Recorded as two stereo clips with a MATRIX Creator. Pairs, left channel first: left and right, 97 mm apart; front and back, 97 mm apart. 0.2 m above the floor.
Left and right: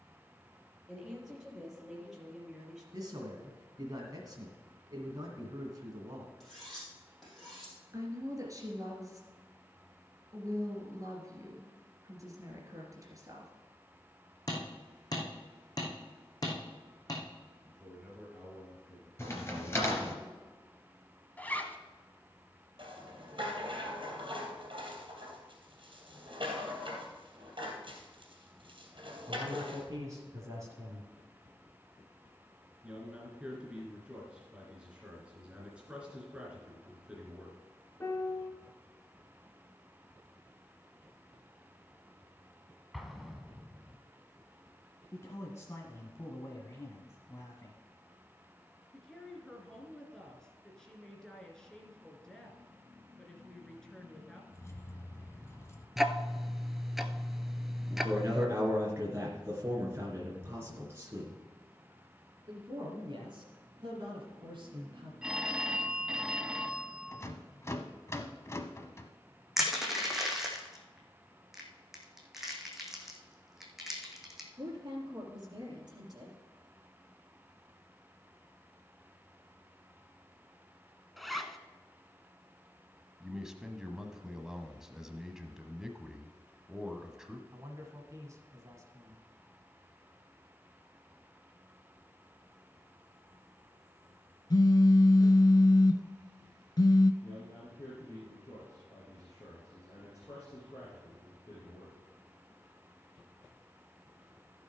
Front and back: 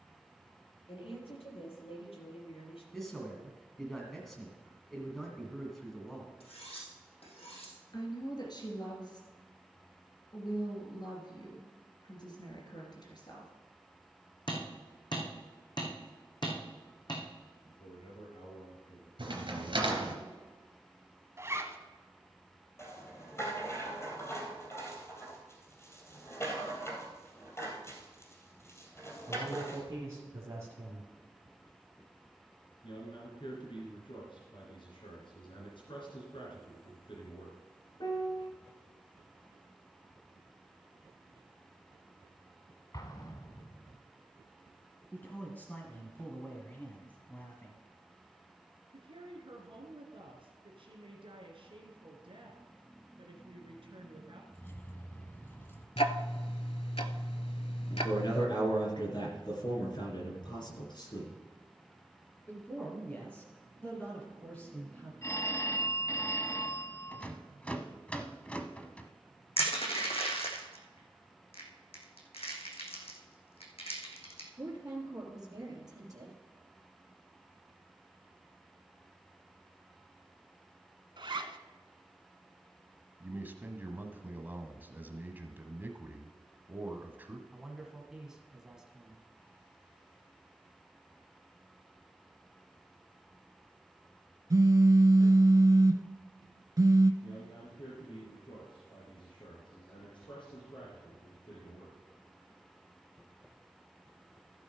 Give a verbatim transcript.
In answer to this, Lady Julie merely shook This, her head. however, did not vex me. It would not be heard through the wall. I know that she loves, will love you, Princess Mary corrected herself. For another hour afterwards. A wonderful peace possessed him. The young man appeared to be rejoiced by these assurances, and expressed his gratitude with fitting words. He colored slightly and pulled away her hands, laughing. To carry her home with us, that she may die a shameful death, but if we return without... For another hour after that, the former found it impossible to sleep. Informal, yes, though not of course in Lord Fancourt was very attentive. You may spend your monthly allowance as an agent of iniquity or of truth. A wonderful peace possessed him. The young man appeared to be rejoiced by these assurances, and expressed his gratitude with fitting words.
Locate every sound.
0.9 s a woman speaking: 5° right, 5 m
2.9 s a man speaking: 85° right, 2 m
6.4 s cutlery clinking: straight ahead, 5 m
7.9 s a woman speaking: 40° right, 3 m
14.5 s hammering: 40° left, 3 m
17.6 s a man speaking: 10° right, 4 m
19.2 s a crack: 155° left, 3 m
21.4 s a zipper: 150° left, 1.1 m
22.8 s a rattle: 60° right, 3 m
29.3 s a man speaking: 130° right, 2.5 m
32.8 s a man speaking: 15° right, 3 m
38.0 s a piano: 30° left, 1.4 m
42.9 s an explosion: straight ahead, 1.0 m
45.1 s a man speaking: 60° left, 1.2 m
48.9 s a woman speaking: 170° left, 2 m
54.5 s keys jangling: 50° left, 1.2 m
56.0 s ticking: 5° right, 0.7 m
57.9 s a man speaking: 30° right, 3 m
62.5 s a man speaking: 80° right, 2.5 m
65.2 s a phone ringing: 15° right, 0.9 m
67.1 s a rattle: 65° left, 0.8 m
69.6 s crushing: 5° right, 2 m
74.6 s a woman speaking: 130° right, 3.5 m
81.2 s a zipper: straight behind, 0.8 m
83.2 s a man speaking: 165° right, 1.0 m
87.5 s a man speaking: 100° right, 1.6 m
94.5 s a phone buzzing: 130° left, 0.6 m
97.2 s a man speaking: 30° left, 3.5 m